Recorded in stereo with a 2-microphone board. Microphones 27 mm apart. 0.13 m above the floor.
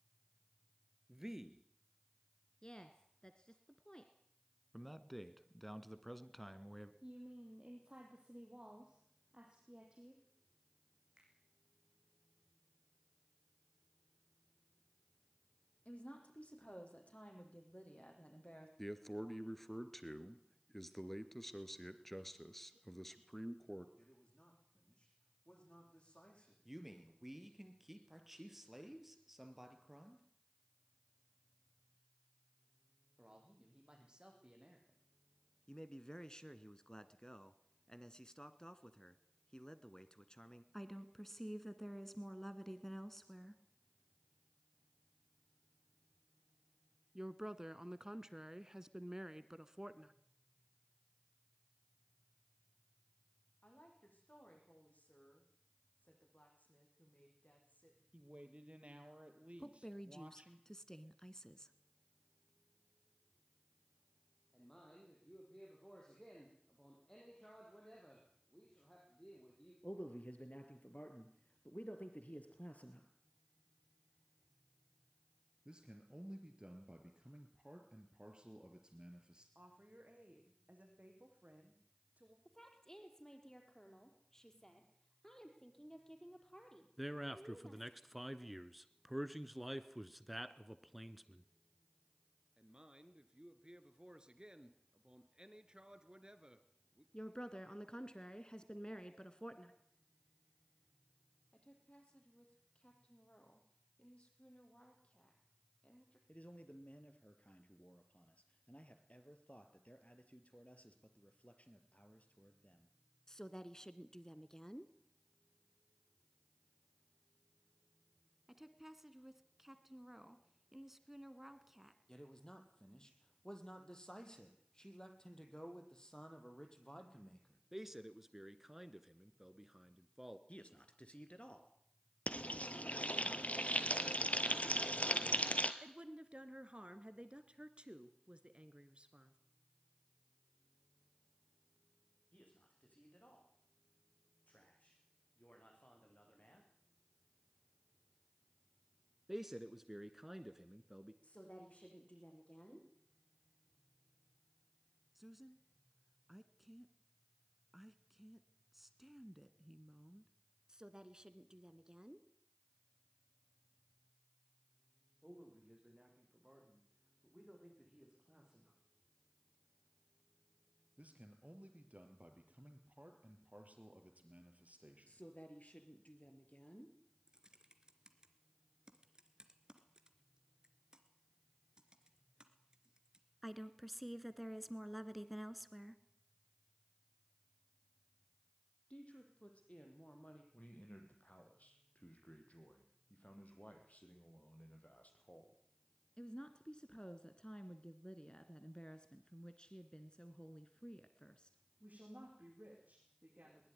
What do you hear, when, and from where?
1.1 s a man speaking: 20° right (ahead or behind), 1.9 m
2.6 s a woman speaking: 30° left (ahead or behind), 1.4 m
4.7 s a man speaking: 5° left (ahead or behind), 1.1 m
7.0 s a woman speaking: 35° right (ahead or behind), 4 m
11.2 s a finger snap: 30° right (ahead or behind), 7.5 m
15.8 s a woman speaking: 55° left (ahead or behind), 6.5 m
18.8 s a man speaking: 10° left (ahead or behind), 1.8 m
24.0 s a man speaking: 50° left (ahead or behind), 8.5 m
26.6 s a man speaking: 10° right (ahead or behind), 3.5 m
33.2 s a man speaking: 35° right (ahead or behind), 7 m
35.7 s a man speaking: 25° left (ahead or behind), 1.4 m
40.7 s a woman speaking: 10° left (ahead or behind), 1.2 m
47.1 s a woman speaking: 20° right (ahead or behind), 1.1 m
53.6 s a woman speaking: 80° left, 8.5 m
58.1 s a woman speaking: 45° right (ahead or behind), 3 m
59.6 s a woman speaking: 20° left (ahead or behind), 1.2 m
64.5 s a man speaking: 20° left (ahead or behind), 6.5 m
69.8 s a man speaking: 60° left (ahead or behind), 2.5 m
75.7 s a man speaking: 35° right (ahead or behind), 3 m
79.5 s a woman speaking: 75° right (ahead or behind), 7 m
82.5 s a woman speaking: 25° left (ahead or behind), 4.5 m
87.0 s a man speaking: 5° right (ahead or behind), 1.3 m
92.6 s a man speaking: 35° right (ahead or behind), 2 m
97.1 s a woman speaking: 30° left (ahead or behind), 1.5 m
101.5 s a woman speaking: 50° left (ahead or behind), 6 m
106.3 s a man speaking: 55° left (ahead or behind), 3 m
113.3 s a woman speaking: 20° left (ahead or behind), 1.2 m
118.5 s a woman speaking: 10° right (ahead or behind), 1.5 m
122.1 s a man speaking: 25° left (ahead or behind), 3.5 m
127.7 s a man speaking: 15° right (ahead or behind), 1.7 m
130.5 s a man speaking: 45° left (ahead or behind), 2.5 m
132.3 s frying: 60° left (ahead or behind), 1.4 m
135.8 s a woman speaking: 45° right (ahead or behind), 1.9 m
142.3 s a man speaking: 70° left (ahead or behind), 9 m
149.3 s a man speaking: 10° right (ahead or behind), 1.3 m
151.2 s a woman speaking: 60° left (ahead or behind), 8 m
155.2 s a woman speaking: 5° right (ahead or behind), 1.3 m
160.7 s a woman speaking: 30° right (ahead or behind), 1.4 m
165.2 s a man speaking: 20° right (ahead or behind), 9.5 m
171.0 s a man speaking: 65° right (ahead or behind), 4 m
175.1 s a woman speaking: 60° left (ahead or behind), 3 m
177.3 s typing on a keyboard: 35° right (ahead or behind), 2 m
183.4 s a woman speaking: centre (ahead or behind), 1.6 m
188.9 s a woman speaking: 50° left (ahead or behind), 4 m
190.5 s a man speaking: 60° left (ahead or behind), 5 m
196.2 s a woman speaking: 35° left (ahead or behind), 1.3 m
201.8 s a woman speaking: 75° right (ahead or behind), 9 m